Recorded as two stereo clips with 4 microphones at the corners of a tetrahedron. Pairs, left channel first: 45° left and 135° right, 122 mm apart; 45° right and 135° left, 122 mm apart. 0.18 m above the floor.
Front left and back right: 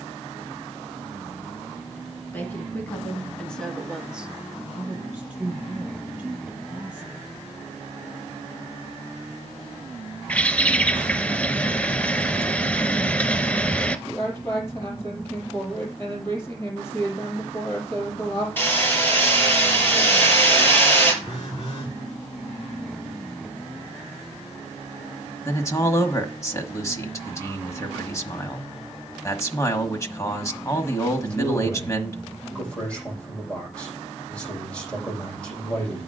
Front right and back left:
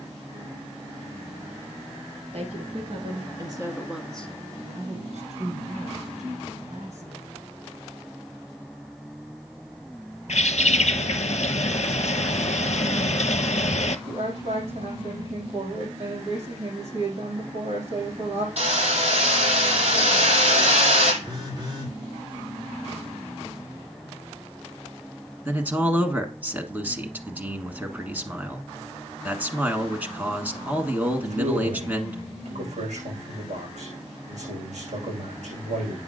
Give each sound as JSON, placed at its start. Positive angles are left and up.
{"t": 2.3, "sound": "a woman speaking", "azimuth_deg": 115, "distance_m": 2.5}
{"t": 4.6, "sound": "a man speaking", "azimuth_deg": 140, "distance_m": 5.0}
{"t": 10.3, "sound": "a bird", "azimuth_deg": -35, "distance_m": 0.6}
{"t": 14.1, "sound": "a woman speaking", "azimuth_deg": 115, "distance_m": 5.0}
{"t": 18.6, "sound": "hammering", "azimuth_deg": 115, "distance_m": 5.0}
{"t": 21.2, "sound": "a phone buzzing", "azimuth_deg": 90, "distance_m": 3.0}
{"t": 25.4, "sound": "a man speaking", "azimuth_deg": 75, "distance_m": 1.3}
{"t": 31.2, "sound": "a man speaking", "azimuth_deg": 125, "distance_m": 7.5}